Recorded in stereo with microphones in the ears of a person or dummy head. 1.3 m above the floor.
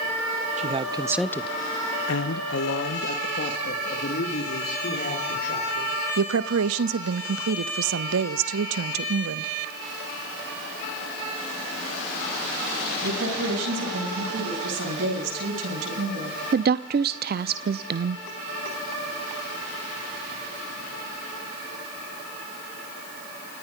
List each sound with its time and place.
0.6 s a man speaking: 30° right (ahead or behind), 1.3 m; by 6.0 s 50° left (ahead or behind), 6 m
6.2 s a woman speaking: 70° right (ahead or behind), 1.2 m
13.0 s a woman speaking: 90° right, 10 m
16.5 s a woman speaking: 40° right (ahead or behind), 0.8 m